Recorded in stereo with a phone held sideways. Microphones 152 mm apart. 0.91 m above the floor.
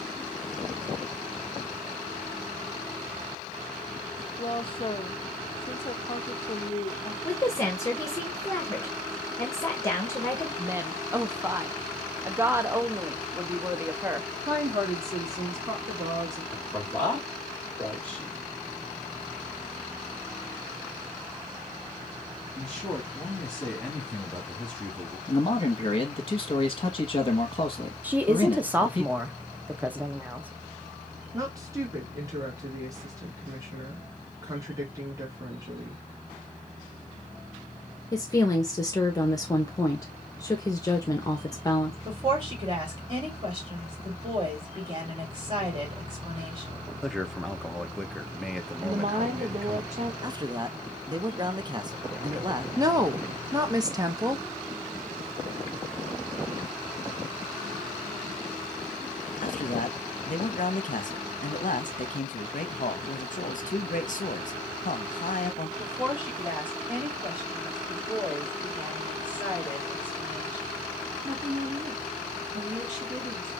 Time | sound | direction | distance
4.4 | a woman speaking | 35° left (ahead or behind) | 0.6 m
7.2 | a woman speaking | 20° left (ahead or behind) | 0.9 m
10.6 | a woman speaking | 15° right (ahead or behind) | 0.7 m
14.5 | a woman speaking | 20° right (ahead or behind) | 1.8 m
16.5 | a man speaking | 10° left (ahead or behind) | 1.5 m
22.6 | a man speaking | 5° left (ahead or behind) | 1.9 m
25.3 | a man speaking | 35° left (ahead or behind) | 1.2 m
28.0 | a woman speaking | 10° right (ahead or behind) | 0.8 m
31.3 | a woman speaking | 20° right (ahead or behind) | 1.5 m
38.1 | a woman speaking | 25° left (ahead or behind) | 0.8 m
42.0 | a woman speaking | 35° right (ahead or behind) | 2.5 m
47.0 | a man speaking | centre (ahead or behind) | 0.6 m
48.8 | a woman speaking | 50° right (ahead or behind) | 0.6 m
50.2 | a man speaking | 30° right (ahead or behind) | 0.6 m
52.8 | a woman speaking | 25° right (ahead or behind) | 0.7 m
59.4 | a man speaking | 60° left (ahead or behind) | 0.7 m
65.8 | a woman speaking | 10° right (ahead or behind) | 2 m
71.2 | a woman speaking | 45° right (ahead or behind) | 2 m